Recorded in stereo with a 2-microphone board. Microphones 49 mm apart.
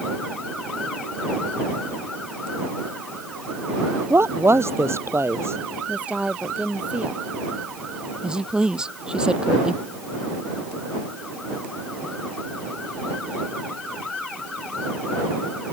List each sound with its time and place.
4.1 s a woman speaking: 75° right (ahead or behind)
5.9 s a woman speaking: 30° right (ahead or behind)
8.2 s a woman speaking: 20° right (ahead or behind)